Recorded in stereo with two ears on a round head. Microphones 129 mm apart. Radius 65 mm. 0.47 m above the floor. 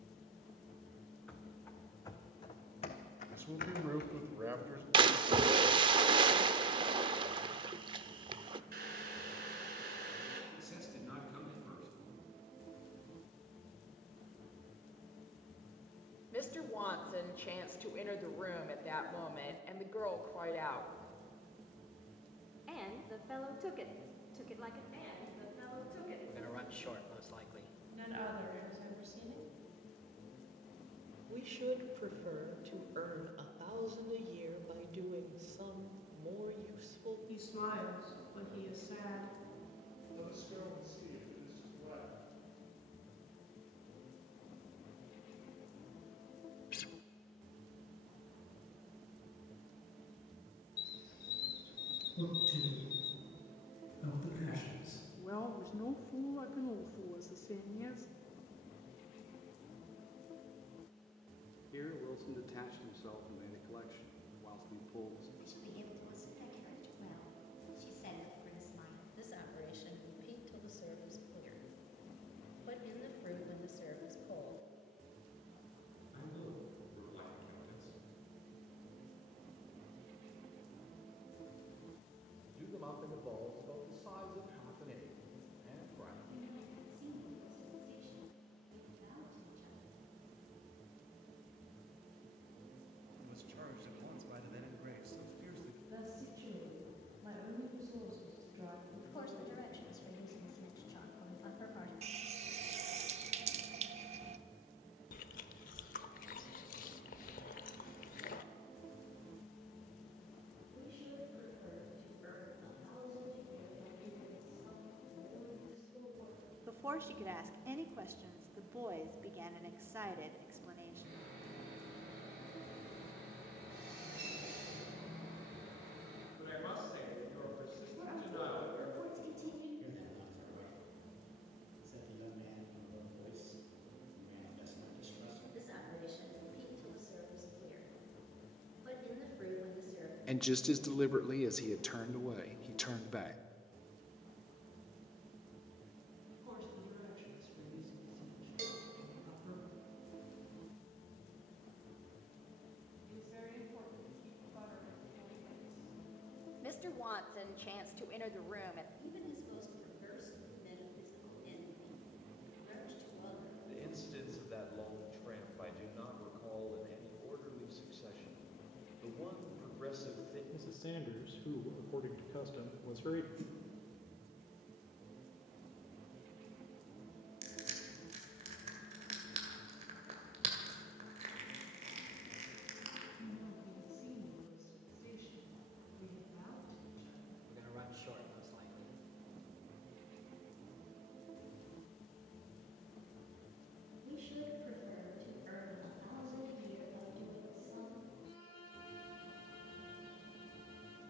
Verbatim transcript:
This will be roofed with rafters and Success did not come first. Mister Watson chanced to enter the room at that moment, and the girl cried out. And the fellow took it. Took it like a man. The fellow took it. We're gonna run short, most likely. None other has ever seen it. We should prefer to earn a thousand a year by doing some more useful. He smiles, but he is sad. Let us go and see if it is black. Look to of the passions. Well, there's no fool like an old fool, as the saying is. Here, Wilson detached himself and made a collection, whilst we pulled. We should be able to listen to our carriage well, she said with a grim smile. This operation will repeat till the serve is clear. Put in the fruit when the serve is cold. I will, your life countess. Do them up into balls about the size of half an egg, and fry them. You know, I haven't seen you in civilization. We bow to each other. I was charged at once by the men in gray, so fiercely. Thus situated, my only resource was to drive. Of course, the directions for using this next shot on her part. Before she could ask any questions, the boys began an excited explanation. But I must say, your persistent denial of our reports continue. Hear that not for a while. Said the young man in a low voice, manifestly distrustful. This operation will repeat till the syrup is clear. Put in the fruit when the syrup. And just as deliberately as he had turned away, he turned back. Mister Watson chanced to enter the room at even his most perverse metaphysical enemy grudged to other. The incidents of that long tramp I do not recall in any orderly succession. The one progressive thing. Missus Sanders, who, according to custom, was very. Short, most likely. We should prefer to earn a thousand a year by doing some.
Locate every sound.
1.3 s running footsteps: 10° left (ahead or behind), 1.9 m; by 4.2 s 75° left (ahead or behind), 1.7 m
3.3 s a man speaking: 15° right (ahead or behind), 1.5 m
4.9 s a splash: 35° right (ahead or behind), 0.5 m
8.7 s boiling: 70° right (ahead or behind), 2.5 m
10.5 s a man speaking: centre (ahead or behind), 4.5 m
16.3 s a woman speaking: 15° left (ahead or behind), 1.2 m
22.7 s a woman speaking: 5° right (ahead or behind), 1.0 m
24.9 s a woman speaking: 10° left (ahead or behind), 8 m
26.3 s a man speaking: 10° left (ahead or behind), 1.4 m
27.9 s a woman speaking: 50° right (ahead or behind), 3.5 m
31.3 s a woman speaking: 50° right (ahead or behind), 1.4 m
37.3 s a woman speaking: 40° left (ahead or behind), 5 m
40.1 s a man speaking: 30° right (ahead or behind), 7 m
46.7 s a guitar: 65° left (ahead or behind), 0.5 m
50.8 s a squeak: 65° left (ahead or behind), 0.7 m
52.2 s a man speaking: 55° left (ahead or behind), 5.5 m
55.2 s a woman speaking: 20° left (ahead or behind), 0.9 m
61.7 s a man speaking: 25° left (ahead or behind), 1.1 m
65.4 s a woman speaking: 55° left (ahead or behind), 3 m
69.2 s a woman speaking: 55° left (ahead or behind), 2 m
76.1 s a man speaking: 50° left (ahead or behind), 6 m
82.6 s a man speaking: 5° right (ahead or behind), 1.4 m
86.3 s a woman speaking: 55° right (ahead or behind), 5 m
93.2 s a man speaking: 70° right (ahead or behind), 1.9 m
95.9 s a woman speaking: 25° right (ahead or behind), 2.5 m
99.0 s a woman speaking: 25° left (ahead or behind), 3 m
102.0 s a running tap: 45° right (ahead or behind), 0.6 m
105.1 s chewing: 60° left (ahead or behind), 0.8 m
110.7 s a woman speaking: 5° right (ahead or behind), 7 m
116.7 s a woman speaking: 15° right (ahead or behind), 0.8 m
121.0 s sawing: 65° right (ahead or behind), 7 m
126.4 s a woman speaking: 30° left (ahead or behind), 6.5 m
128.0 s a woman speaking: 20° right (ahead or behind), 5.5 m
129.8 s a man speaking: 45° right (ahead or behind), 5.5 m
135.5 s a woman speaking: 5° right (ahead or behind), 6.5 m
140.3 s a man speaking: 5° left (ahead or behind), 0.7 m
146.3 s a woman speaking: 35° right (ahead or behind), 5.5 m
148.6 s a cowbell: 60° right (ahead or behind), 3 m
153.1 s a woman speaking: 10° right (ahead or behind), 2.5 m
156.6 s a woman speaking: 15° left (ahead or behind), 0.8 m
159.0 s a woman speaking: 55° left (ahead or behind), 2.5 m
163.7 s a man speaking: centre (ahead or behind), 2.5 m
170.5 s a man speaking: 35° left (ahead or behind), 1.0 m
173.4 s a whoosh: 40° right (ahead or behind), 2.5 m
177.4 s crushing: 50° right (ahead or behind), 2.5 m
183.2 s a woman speaking: 20° left (ahead or behind), 3.5 m
187.5 s a man speaking: 25° right (ahead or behind), 1.7 m
194.0 s a woman speaking: 55° right (ahead or behind), 3.5 m
198.2 s a violin: 40° left (ahead or behind), 4 m